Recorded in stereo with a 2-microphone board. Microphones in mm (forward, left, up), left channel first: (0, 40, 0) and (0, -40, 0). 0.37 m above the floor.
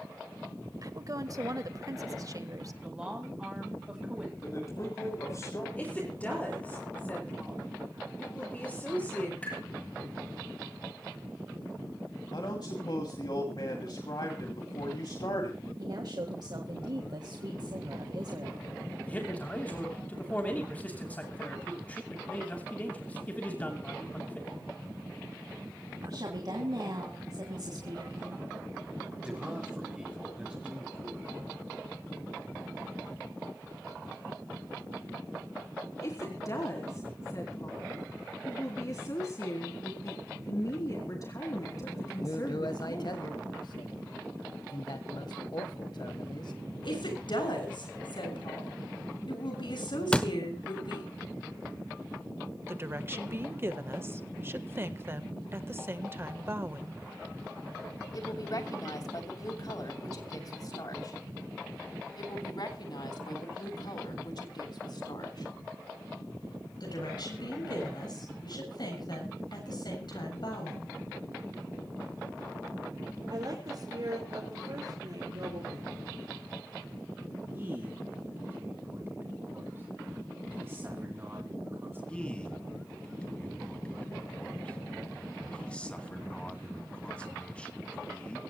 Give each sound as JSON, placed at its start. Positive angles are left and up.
{"t": 0.8, "sound": "a woman speaking", "side_deg": -45, "distance_m": 1.3}
{"t": 2.8, "sound": "a woman speaking", "side_deg": -15, "distance_m": 2.0}
{"t": 4.4, "sound": "a man speaking", "side_deg": 40, "distance_m": 5.5}
{"t": 5.8, "sound": "a woman speaking", "side_deg": 20, "distance_m": 6.5}
{"t": 9.4, "sound": "tapping", "side_deg": 20, "distance_m": 10.0}
{"t": 12.3, "sound": "a man speaking", "side_deg": 60, "distance_m": 2.5}
{"t": 15.8, "sound": "a woman speaking", "side_deg": -60, "distance_m": 1.8}
{"t": 19.1, "sound": "a man speaking", "side_deg": 20, "distance_m": 3.0}
{"t": 26.0, "sound": "a woman speaking", "side_deg": -60, "distance_m": 3.0}
{"t": 29.2, "sound": "a man speaking", "side_deg": -15, "distance_m": 7.0}
{"t": 36.0, "sound": "a woman speaking", "side_deg": 45, "distance_m": 3.0}
{"t": 42.2, "sound": "a man speaking", "side_deg": 60, "distance_m": 1.6}
{"t": 46.8, "sound": "a woman speaking", "side_deg": 75, "distance_m": 6.0}
{"t": 50.1, "sound": "a door slam", "side_deg": 10, "distance_m": 0.8}
{"t": 52.7, "sound": "a woman speaking", "side_deg": -30, "distance_m": 1.3}
{"t": 58.1, "sound": "a woman speaking", "side_deg": 50, "distance_m": 2.5}
{"t": 62.2, "sound": "a woman speaking", "side_deg": 65, "distance_m": 3.5}
{"t": 66.8, "sound": "a woman speaking", "side_deg": 60, "distance_m": 7.5}
{"t": 73.3, "sound": "a woman speaking", "side_deg": -50, "distance_m": 5.5}
{"t": 77.5, "sound": "a man speaking", "side_deg": -30, "distance_m": 3.0}
{"t": 82.1, "sound": "a man speaking", "side_deg": 15, "distance_m": 2.5}